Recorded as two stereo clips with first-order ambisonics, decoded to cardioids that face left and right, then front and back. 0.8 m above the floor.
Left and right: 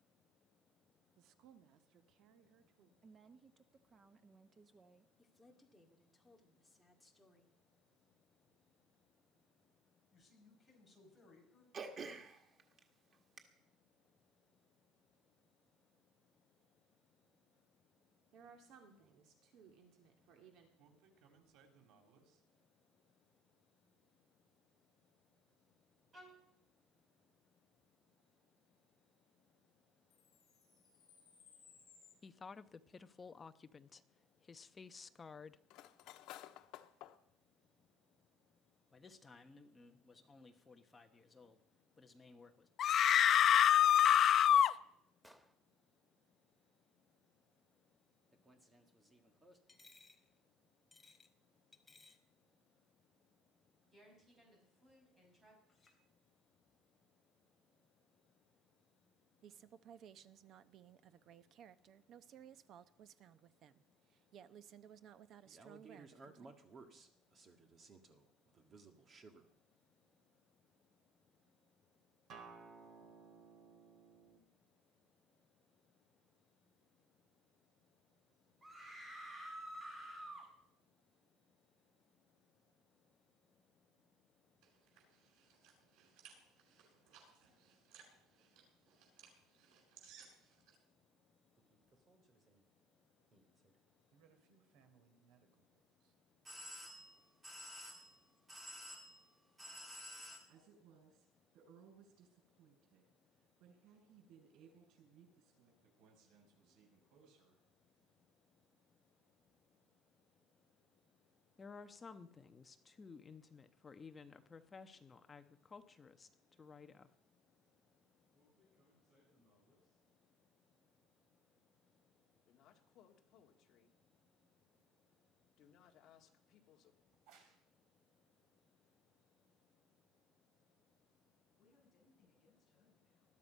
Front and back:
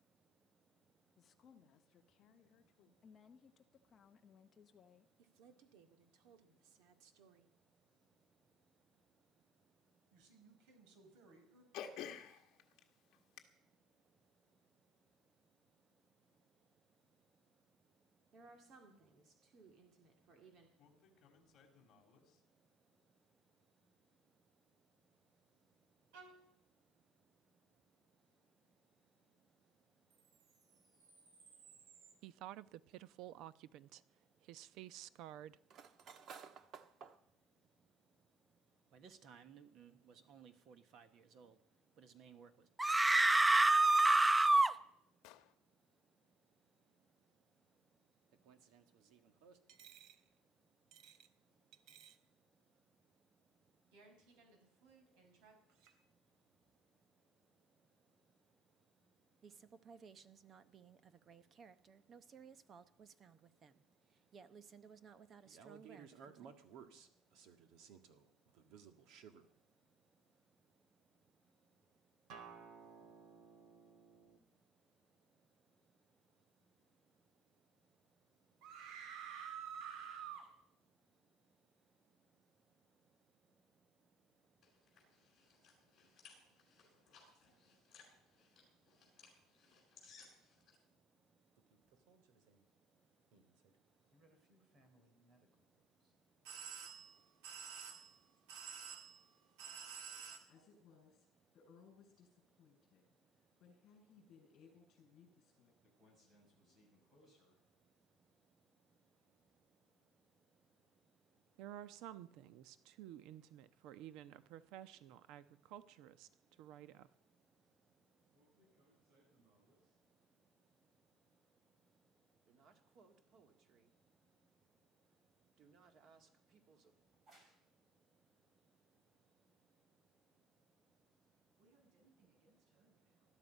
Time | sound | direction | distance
1.2 | a woman speaking | 60° right | 1.1 m
3.0 | a woman speaking | 40° right | 0.8 m
5.2 | a woman speaking | straight behind | 2.0 m
10.1 | a man speaking | 170° left | 4.5 m
11.7 | throat clearing | 30° right | 1.7 m
18.3 | a woman speaking | 125° right | 2.5 m
20.8 | a man speaking | 60° right | 4 m
26.1 | a violin | 165° right | 3.5 m
30.1 | a chime | 150° left | 9 m
32.2 | a woman speaking | 160° left | 0.5 m
35.7 | cutlery clinking | 125° left | 0.9 m
38.9 | a man speaking | 160° left | 1.3 m
42.8 | a scream | 100° left | 0.5 m
45.2 | an explosion | straight ahead | 0.9 m
48.3 | a man speaking | 170° right | 1.8 m
49.7 | a dropped coin | 165° left | 1.0 m
53.9 | a woman speaking | 165° right | 6 m
55.7 | a clink | 170° left | 3 m
59.4 | a woman speaking | 125° right | 0.7 m
65.5 | a man speaking | 155° right | 1.8 m
72.3 | a guitar | 145° right | 2.5 m
78.6 | a scream | 170° right | 2.5 m
84.6 | chewing | 70° right | 8 m
91.5 | a man speaking | 160° right | 3 m
94.1 | a man speaking | 115° right | 3 m
96.5 | a doorbell | 170° right | 2.5 m
100.5 | a woman speaking | 50° right | 7 m
105.8 | a man speaking | 105° right | 6.5 m
111.6 | a woman speaking | 160° left | 0.7 m
118.3 | a man speaking | 155° right | 9.5 m
122.5 | a woman speaking | 135° left | 2 m
127.1 | a crack | 115° right | 3.5 m
131.6 | a man speaking | 165° left | 7.5 m